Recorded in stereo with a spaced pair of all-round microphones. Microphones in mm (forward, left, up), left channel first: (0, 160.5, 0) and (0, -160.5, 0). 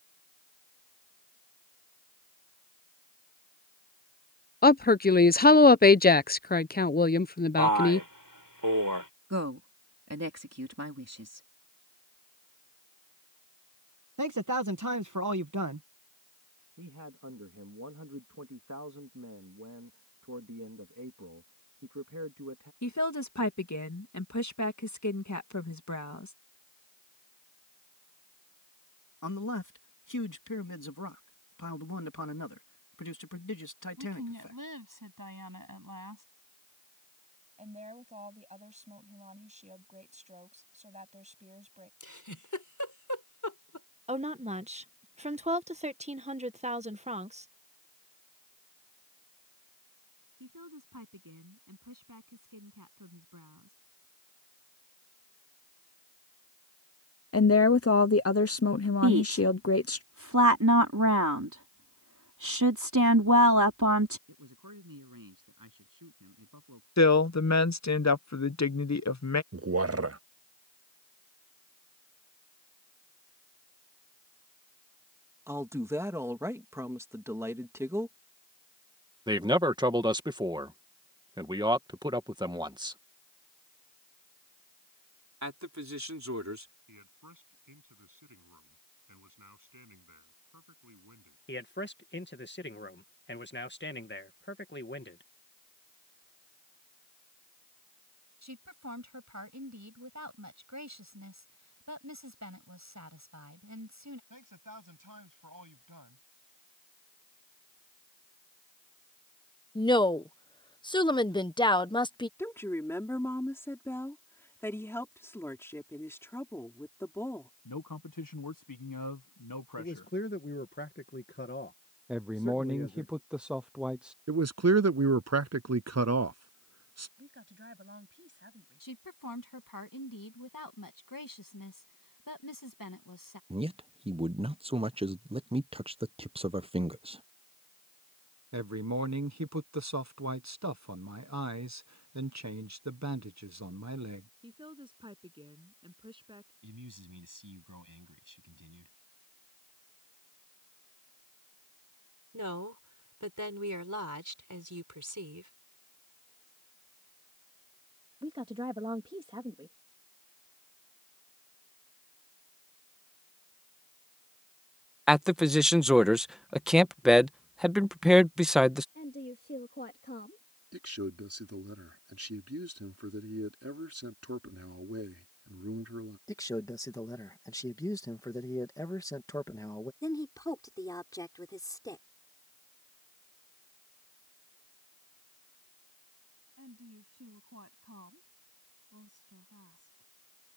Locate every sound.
4.6 s a woman speaking: 30° left (ahead or behind)
7.6 s a man speaking: 85° right
9.3 s a woman speaking: 50° right (ahead or behind)
14.2 s a man speaking: 65° right (ahead or behind)
16.8 s a man speaking: 60° right (ahead or behind)
22.8 s a woman speaking: 60° left (ahead or behind)
29.2 s a man speaking: 70° left (ahead or behind)
34.0 s a woman speaking: 85° right
37.6 s a woman speaking: 20° right (ahead or behind)
42.0 s a giggle: 65° left (ahead or behind)
44.1 s a woman speaking: 20° right (ahead or behind)
50.4 s a woman speaking: 90° right
57.3 s a woman speaking: 45° left (ahead or behind)
59.0 s a woman speaking: 65° right (ahead or behind)
64.3 s a man speaking: 85° right
67.0 s a woman speaking: 55° left (ahead or behind)
69.5 s a man speaking: 50° right (ahead or behind)
75.5 s a woman speaking: 10° right (ahead or behind)
79.3 s a man speaking: 15° right (ahead or behind)
85.4 s a man speaking: 55° right (ahead or behind)
86.9 s a man speaking: 85° right
91.5 s a man speaking: 35° left (ahead or behind)
98.4 s a woman speaking: 55° right (ahead or behind)
104.3 s a man speaking: 80° right
109.8 s a woman speaking: 15° left (ahead or behind)
112.4 s a woman speaking: 10° left (ahead or behind)
117.7 s a man speaking: 85° left
119.8 s a man speaking: 35° left (ahead or behind)
122.1 s a man speaking: 5° right (ahead or behind)
124.3 s a man speaking: 55° right (ahead or behind)
127.2 s a woman speaking: 35° right (ahead or behind)
128.8 s a woman speaking: 90° left
133.5 s a man speaking: 20° right (ahead or behind)
138.5 s a man speaking: 55° right (ahead or behind)
144.4 s a woman speaking: 15° right (ahead or behind)
146.6 s a man speaking: 75° right (ahead or behind)
152.3 s a woman speaking: 65° right (ahead or behind)
158.2 s a woman speaking: 15° right (ahead or behind)
165.1 s a man speaking: centre (ahead or behind)
168.9 s a woman speaking: 30° left (ahead or behind)
170.7 s a man speaking: 45° right (ahead or behind)
176.3 s a man speaking: 10° left (ahead or behind)
180.0 s a woman speaking: 10° left (ahead or behind)
186.6 s a woman speaking: 50° right (ahead or behind)